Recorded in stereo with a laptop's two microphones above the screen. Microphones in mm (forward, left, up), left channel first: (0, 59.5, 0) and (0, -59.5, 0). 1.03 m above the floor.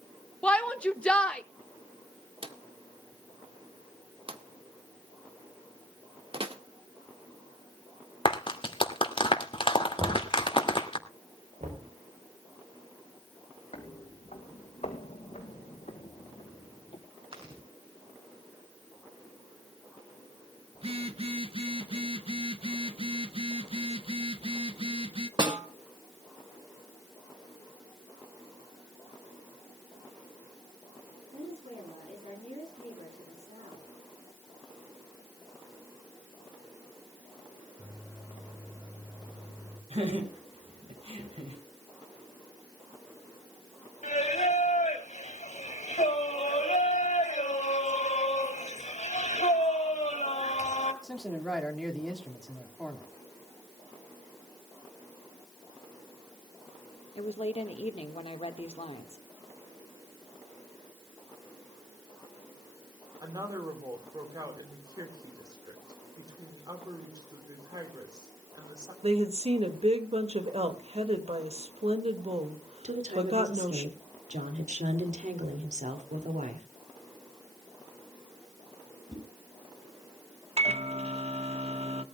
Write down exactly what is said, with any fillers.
Why won't you die? Venezuela is our nearest neighbor to the south. Simpson and Wright are near the instruments in that corner. It was late in the evening when I read these lines. Another revolt broke out in the Kirki district between Upper East of the Tigris and the South. They had seen a big bunch of elk headed by a splendid bull, to the time but got no escape, John had shunned entangling himself with a wife.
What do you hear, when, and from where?
0.4 s a shout: 10° left (ahead or behind), 1.4 m
2.4 s a drawer: 45° right (ahead or behind), 1.9 m
8.2 s a clap: 45° left (ahead or behind), 2 m
10.0 s knocking: 45° right (ahead or behind), 5.5 m
11.6 s knocking: 80° right, 4 m
13.7 s footsteps: 60° left (ahead or behind), 3 m; by 17.1 s 45° left (ahead or behind), 1.8 m
17.3 s chewing: 45° right (ahead or behind), 8 m
20.8 s a phone buzzing: 50° right (ahead or behind), 1.0 m
25.4 s a snare drum: 35° right (ahead or behind), 5.5 m
31.3 s a woman speaking: 60° right (ahead or behind), 9.5 m
37.8 s a microwave: 20° right (ahead or behind), 3.5 m
39.9 s laughter: 55° right (ahead or behind), 6 m
44.0 s singing: 80° left, 2.5 m
51.0 s a man speaking: 5° left (ahead or behind), 2 m
57.1 s a woman speaking: 55° left (ahead or behind), 1.5 m
63.2 s a woman speaking: 35° right (ahead or behind), 3 m
69.0 s a woman speaking: 60° right (ahead or behind), 1.8 m
72.8 s a woman speaking: 85° right, 2.5 m
79.1 s a whoosh: 35° right (ahead or behind), 8.5 m
80.6 s a microwave: 55° right (ahead or behind), 1.4 m